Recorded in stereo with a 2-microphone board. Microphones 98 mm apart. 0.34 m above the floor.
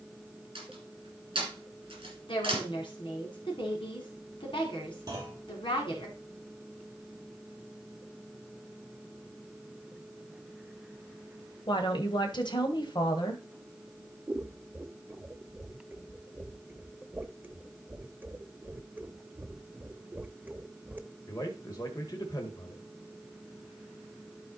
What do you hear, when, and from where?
0.6 s a door slam: 60° right (ahead or behind), 4.5 m
2.3 s a woman speaking: 60° left (ahead or behind), 3 m
5.1 s a clunk: 40° right (ahead or behind), 3 m
11.7 s a woman speaking: 50° left (ahead or behind), 1.3 m
14.3 s scissors: 20° right (ahead or behind), 0.7 m
21.3 s a man speaking: 40° left (ahead or behind), 1.4 m